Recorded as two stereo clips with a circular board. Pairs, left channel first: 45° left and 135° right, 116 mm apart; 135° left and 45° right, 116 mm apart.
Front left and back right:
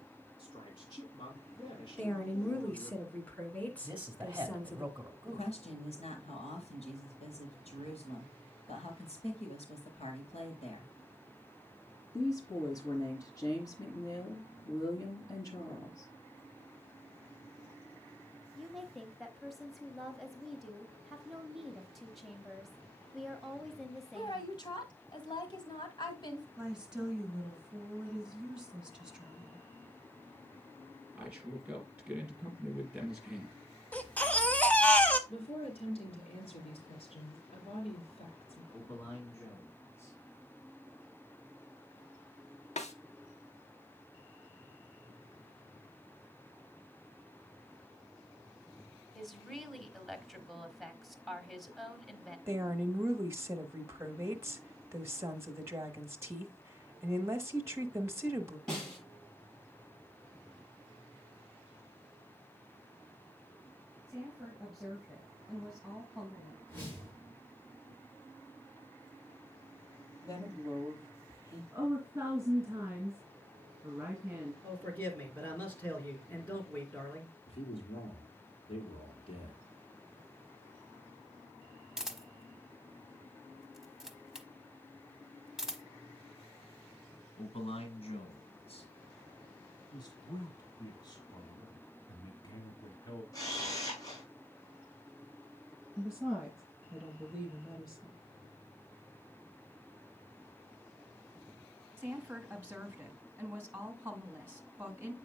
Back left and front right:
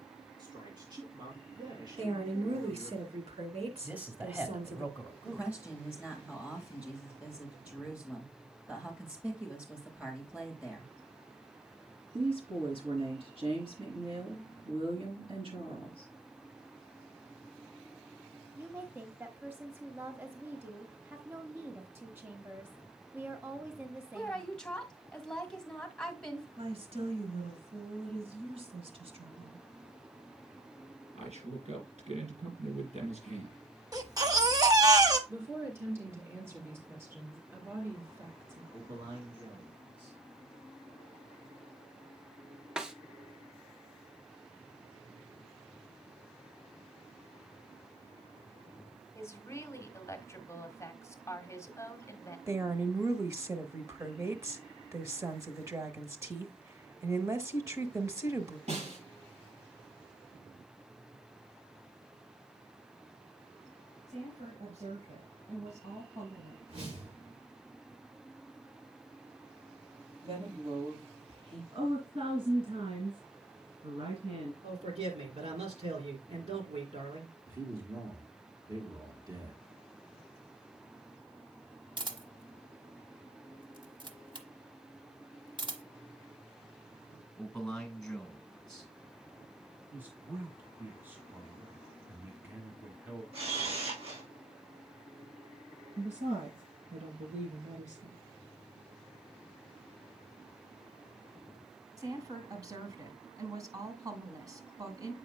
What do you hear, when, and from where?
0.4 s a man speaking: straight ahead, 3.5 m
2.0 s a woman speaking: 30° right, 2.5 m
3.8 s a man speaking: 85° right, 1.5 m
5.3 s a woman speaking: 35° left, 3.5 m
12.1 s a woman speaking: 10° right, 4 m
18.6 s a woman speaking: 45° right, 1.0 m
24.1 s a woman speaking: 55° left, 1.9 m
26.6 s a woman speaking: 55° right, 2.5 m
31.1 s a man speaking: 55° right, 4.5 m
33.9 s a baby crying: 20° right, 1.1 m
35.3 s a woman speaking: 20° left, 2.5 m
38.7 s a man speaking: 15° right, 2 m
42.8 s a snare drum: 40° left, 0.9 m
49.1 s a woman speaking: 135° left, 1.2 m
52.5 s a woman speaking: 85° right, 1.1 m
58.7 s a snare drum: 40° right, 6 m
64.1 s a woman speaking: 45° right, 4 m
66.7 s a whoosh: 25° right, 4.5 m
70.2 s a woman speaking: 15° right, 5.5 m
71.7 s a woman speaking: 70° right, 2 m
74.6 s a man speaking: 30° right, 3.5 m
77.5 s a man speaking: 15° left, 4 m
82.0 s a camera shutter: 50° right, 1.0 m
87.4 s a man speaking: 50° left, 2.5 m
89.9 s a man speaking: 20° left, 1.2 m
93.3 s a camera shutter: 15° right, 4 m
96.0 s a woman speaking: 50° right, 5.5 m
102.0 s a woman speaking: 70° right, 1.9 m